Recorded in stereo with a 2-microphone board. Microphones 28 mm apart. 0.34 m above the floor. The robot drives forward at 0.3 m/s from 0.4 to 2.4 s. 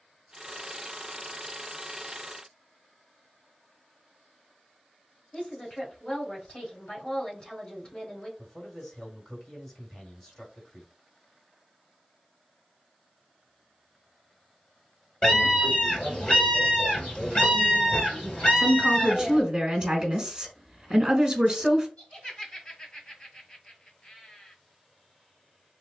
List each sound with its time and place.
5.3 s a woman speaking: 50° left (ahead or behind), 2.5 m
8.4 s a man speaking: 15° left (ahead or behind), 1.8 m
15.2 s a scream: 40° left (ahead or behind), 2.5 m
18.6 s a woman speaking: 20° right (ahead or behind), 1.0 m
22.0 s laughter: 35° left (ahead or behind), 1.7 m